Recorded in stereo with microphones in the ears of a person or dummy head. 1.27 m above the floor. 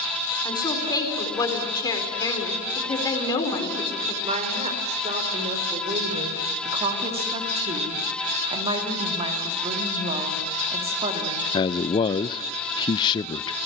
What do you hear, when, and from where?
0.5 s a woman speaking: 25° left (ahead or behind), 4.5 m
4.2 s a woman speaking: 40° right (ahead or behind), 4.5 m
6.7 s a woman speaking: 25° right (ahead or behind), 2.5 m
11.5 s a man speaking: 25° left (ahead or behind), 0.6 m